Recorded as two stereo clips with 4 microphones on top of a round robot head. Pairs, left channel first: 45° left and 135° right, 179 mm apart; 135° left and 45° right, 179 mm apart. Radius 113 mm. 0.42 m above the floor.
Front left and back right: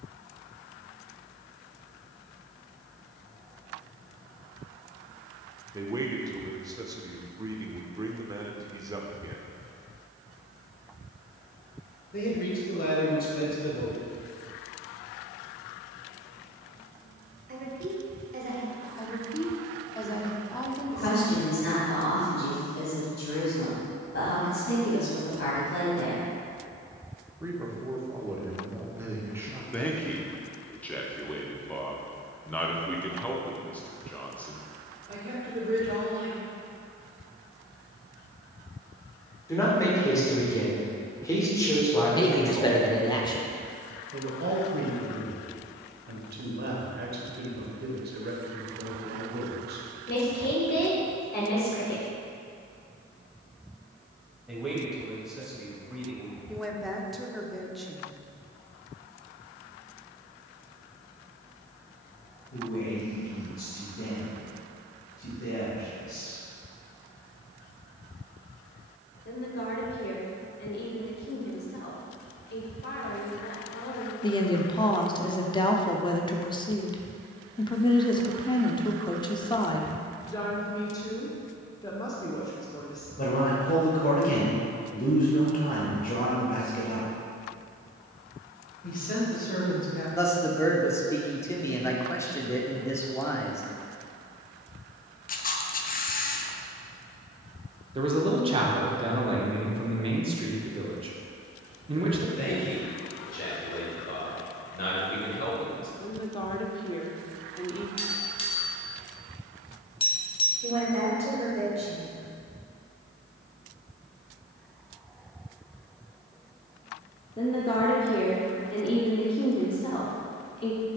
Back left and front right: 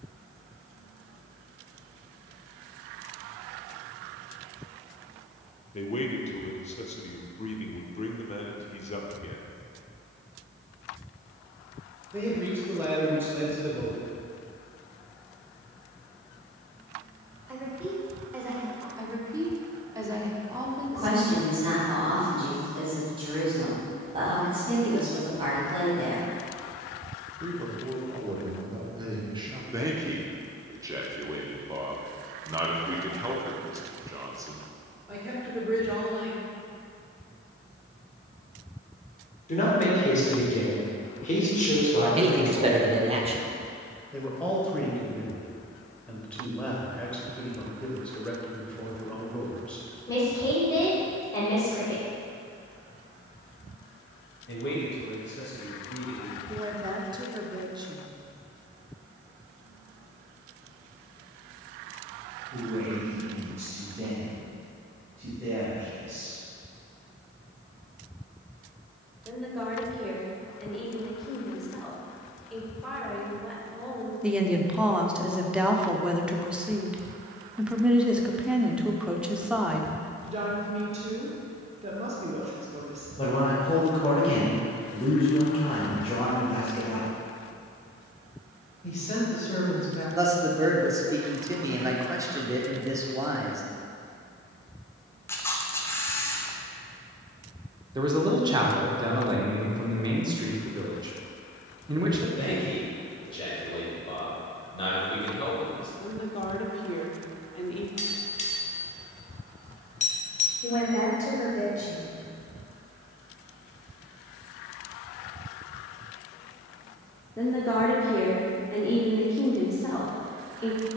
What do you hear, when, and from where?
5.7 s a man speaking: 165° left, 0.9 m
12.1 s a man speaking: 30° left, 1.5 m
17.5 s a woman speaking: 125° right, 1.9 m
19.0 s a woman speaking: 5° left, 1.2 m
20.9 s a woman speaking: 15° left, 2.5 m
27.4 s a man speaking: 75° right, 1.2 m
29.7 s a man speaking: 20° right, 1.0 m
35.1 s a man speaking: 125° right, 1.6 m
39.5 s a man speaking: 110° left, 1.8 m
42.1 s a man speaking: 10° right, 1.1 m
44.1 s a man speaking: 145° right, 1.7 m
50.1 s a woman speaking: 65° left, 2.5 m
54.5 s a man speaking: 140° left, 2 m
56.5 s a woman speaking: 45° right, 0.9 m
62.5 s a man speaking: 25° left, 2 m
69.2 s a woman speaking: 45° left, 1.7 m
74.2 s a woman speaking: 30° left, 0.8 m
80.2 s a woman speaking: 15° right, 1.1 m
83.2 s a man speaking: 80° left, 1.7 m
88.8 s a woman speaking: 85° left, 1.9 m
90.2 s a man speaking: 5° right, 1.0 m
95.3 s a camera shutter: 60° left, 0.7 m
98.0 s a man speaking: 95° right, 1.0 m
102.4 s a man speaking: 75° left, 2.5 m
106.0 s a woman speaking: 95° left, 1.0 m
108.0 s tapping: 95° left, 1.3 m
110.6 s a woman speaking: 175° left, 2.5 m
117.4 s a woman speaking: 70° left, 1.1 m